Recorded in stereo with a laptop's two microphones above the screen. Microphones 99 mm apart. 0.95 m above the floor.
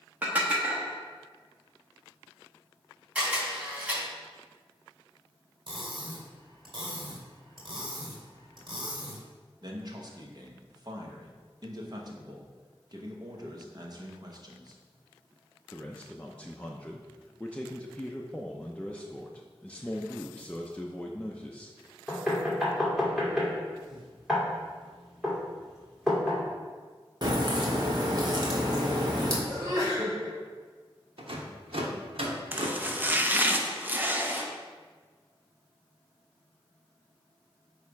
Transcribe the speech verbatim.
Then Trotsky again, fiery, indefatigable, giving orders, answering questions. The rest, about two hundred, were taken to Peter Paul under escort, in small groups so as to avoid notice.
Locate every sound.
0.2 s dishes clattering: 20° right (ahead or behind), 1.0 m
3.1 s a camera shutter: 10° right (ahead or behind), 3 m
5.7 s cutlery clinking: 50° right (ahead or behind), 2.5 m
9.6 s a man speaking: 45° right (ahead or behind), 0.9 m
15.7 s a man speaking: 15° left (ahead or behind), 0.6 m
22.1 s knocking: 5° right (ahead or behind), 2 m
27.2 s a crack: 45° right (ahead or behind), 1.5 m
29.5 s a sneeze: 40° right (ahead or behind), 2.5 m
31.2 s a rattle: 65° right (ahead or behind), 1.1 m
32.5 s chopping: 20° right (ahead or behind), 0.6 m